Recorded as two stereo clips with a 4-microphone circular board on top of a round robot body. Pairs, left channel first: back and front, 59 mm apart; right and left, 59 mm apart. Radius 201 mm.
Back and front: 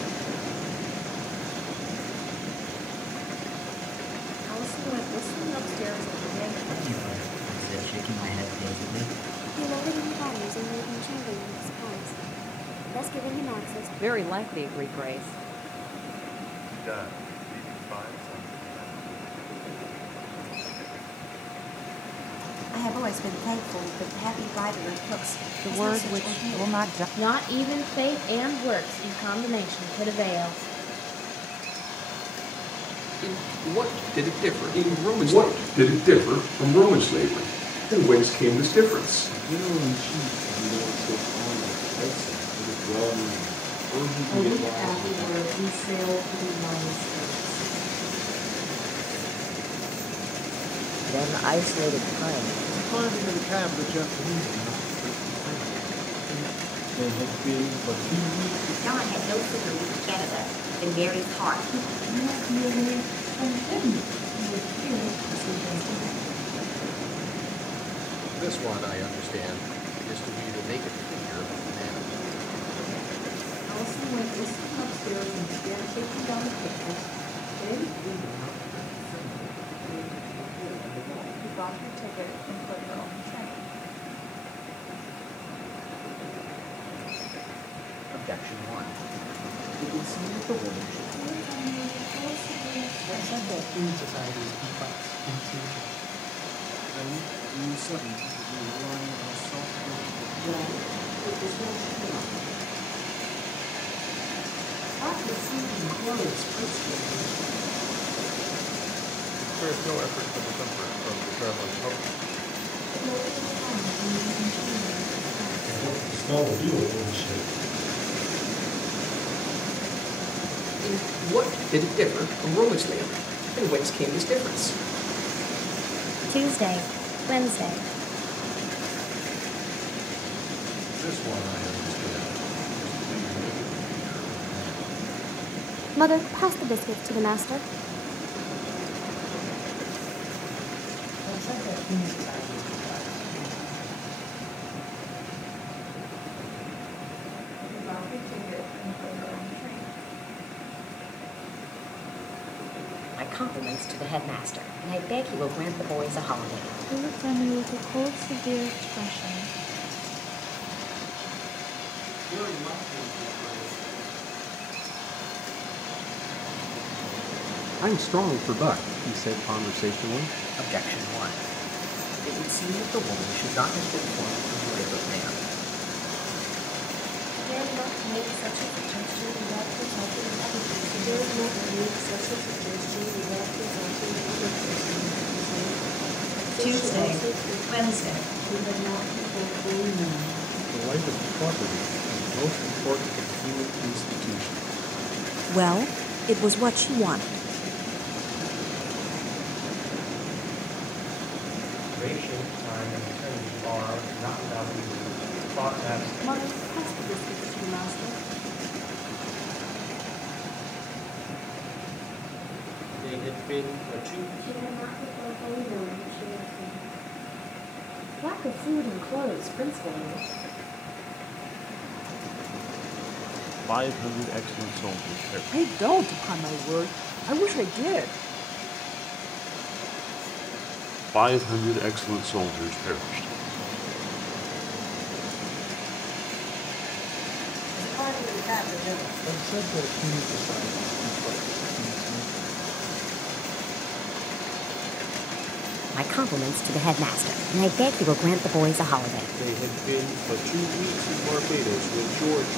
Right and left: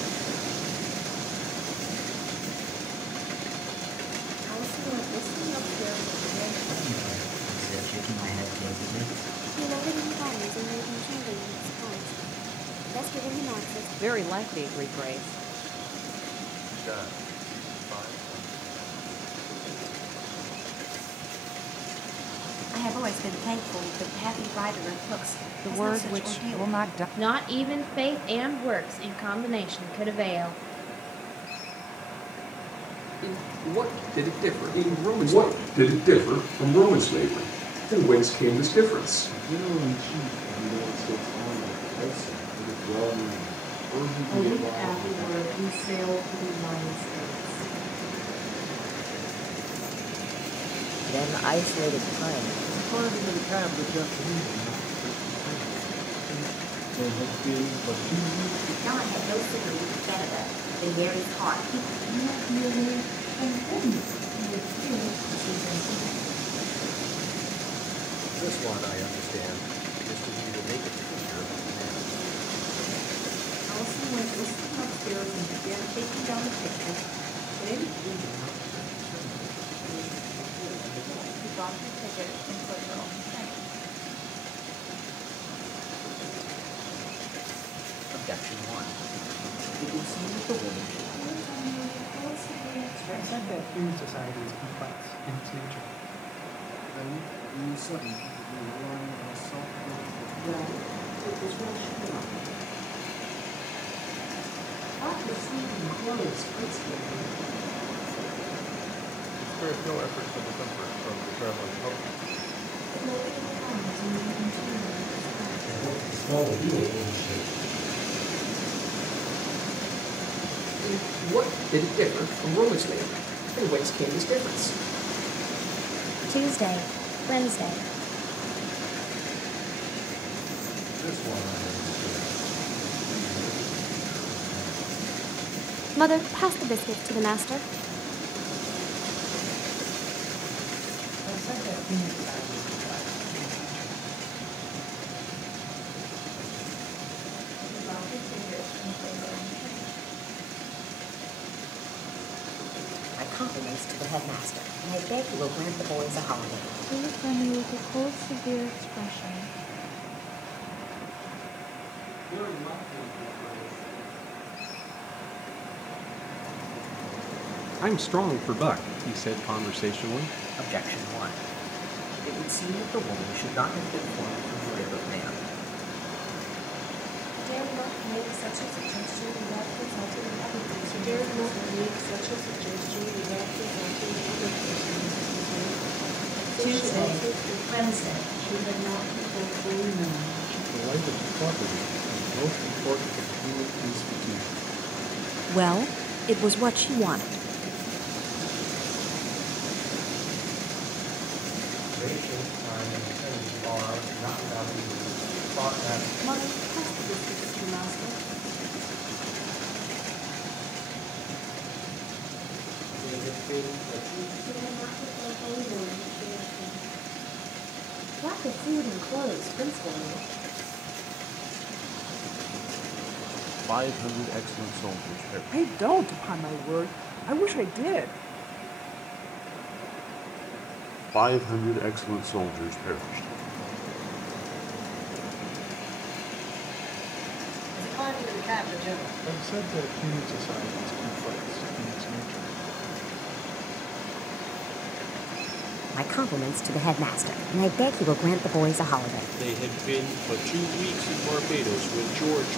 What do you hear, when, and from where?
4.5 s a woman speaking: 85° left, 2.5 m
6.7 s a man speaking: 50° left, 6 m
9.6 s a woman speaking: 140° left, 1.3 m
14.0 s a woman speaking: 40° left, 0.6 m
16.7 s a man speaking: 80° left, 2.5 m
22.7 s a woman speaking: 160° left, 1.9 m
25.6 s a woman speaking: 10° right, 0.6 m
27.2 s a woman speaking: 165° left, 1.0 m
33.2 s a man speaking: 90° left, 2 m
34.7 s a man speaking: 115° right, 9.5 m
39.3 s a man speaking: 100° left, 2.5 m
44.3 s a woman speaking: 150° right, 6.5 m
51.1 s a man speaking: 40° right, 0.7 m
52.6 s a man speaking: 70° left, 0.9 m
54.2 s a man speaking: 75° right, 3 m
57.0 s a man speaking: 120° right, 1.4 m
58.8 s a woman speaking: 70° left, 5 m
61.7 s a woman speaking: 95° right, 6.5 m
68.4 s a man speaking: 75° right, 2.5 m
73.7 s a woman speaking: 175° left, 4.5 m
78.0 s a man speaking: 120° left, 8 m
81.4 s a woman speaking: 155° left, 2.0 m
88.1 s a man speaking: 35° left, 1.5 m
91.2 s a woman speaking: 115° right, 6 m
93.1 s a man speaking: 30° right, 2 m
96.9 s a man speaking: 95° right, 1.7 m
100.4 s a woman speaking: 140° right, 8 m
105.0 s a woman speaking: 100° right, 6.5 m
109.4 s a man speaking: 120° right, 1.8 m
112.9 s a woman speaking: 70° left, 5.5 m
115.7 s a man speaking: 90° right, 9.5 m
120.8 s a man speaking: 85° left, 3 m
126.3 s a woman speaking: 55° right, 1.1 m
131.0 s a man speaking: 95° right, 4.5 m
136.0 s a woman speaking: 5° left, 0.6 m
141.3 s a man speaking: 175° right, 5 m
147.7 s a woman speaking: 130° right, 8 m
153.2 s a woman speaking: 70° left, 2.5 m
156.9 s a woman speaking: 70° right, 1.0 m
162.3 s a woman speaking: 85° right, 10 m
167.8 s a man speaking: 5° right, 0.6 m
170.6 s a man speaking: 135° right, 2 m
177.3 s a woman speaking: 60° right, 3 m
180.9 s a woman speaking: 20° left, 3 m
186.6 s a woman speaking: 95° left, 7 m
188.4 s a woman speaking: 155° left, 3.5 m
190.7 s a man speaking: 80° left, 1.0 m
195.5 s a woman speaking: 35° left, 0.6 m
201.9 s a man speaking: 70° left, 8.5 m
206.2 s a woman speaking: 130° left, 1.9 m
213.0 s a man speaking: 85° right, 6.5 m
214.4 s a woman speaking: 130° right, 10 m
218.2 s a woman speaking: 60° left, 1.7 m
223.7 s a man speaking: 115° left, 0.8 m
225.5 s a woman speaking: 40° left, 0.8 m
231.1 s a man speaking: 90° right, 1.3 m
237.7 s a man speaking: 160° left, 4 m
239.2 s a man speaking: 170° right, 1.1 m
245.9 s a woman speaking: 55° right, 0.5 m
249.4 s a man speaking: 5° right, 1.3 m